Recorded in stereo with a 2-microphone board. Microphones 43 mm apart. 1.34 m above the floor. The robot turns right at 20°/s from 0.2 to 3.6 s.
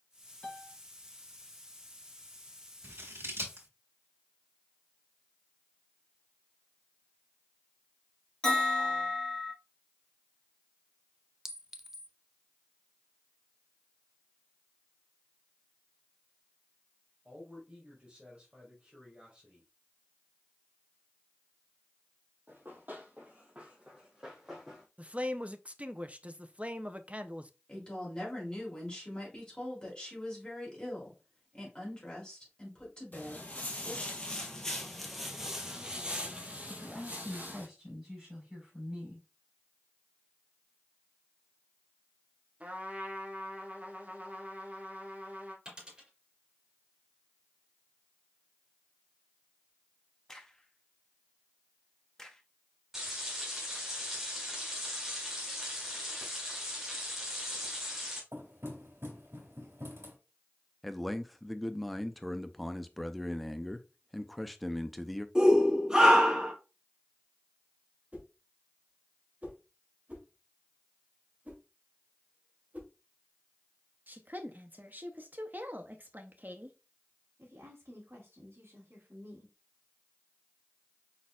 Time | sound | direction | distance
0.4 | a piano | 30° left (ahead or behind) | 1.0 m
2.8 | scissors | 85° right | 1.8 m
8.4 | a bell | 20° left (ahead or behind) | 2 m
11.4 | a clink | 10° right (ahead or behind) | 0.5 m
17.2 | a man speaking | 25° right (ahead or behind) | 1.8 m
22.5 | running footsteps | 55° right (ahead or behind) | 2.5 m
25.0 | a man speaking | 30° right (ahead or behind) | 0.5 m
27.7 | a woman speaking | 20° left (ahead or behind) | 2.5 m
33.1 | footsteps | 45° left (ahead or behind) | 1.8 m
36.7 | a woman speaking | 5° right (ahead or behind) | 3.5 m
42.6 | a trumpet | 40° right (ahead or behind) | 1.0 m
45.6 | a dropped coin | 20° right (ahead or behind) | 4 m
50.3 | a crack | 15° left (ahead or behind) | 0.7 m
52.9 | frying | 10° right (ahead or behind) | 2 m
58.3 | knocking | 85° right | 2.5 m
60.8 | a man speaking | centre (ahead or behind) | 0.5 m
65.3 | a shout | 15° right (ahead or behind) | 1.4 m
68.1 | a whoosh | 40° right (ahead or behind) | 2.5 m
74.1 | a woman speaking | 45° right (ahead or behind) | 0.6 m
77.4 | a woman speaking | 85° right | 1.9 m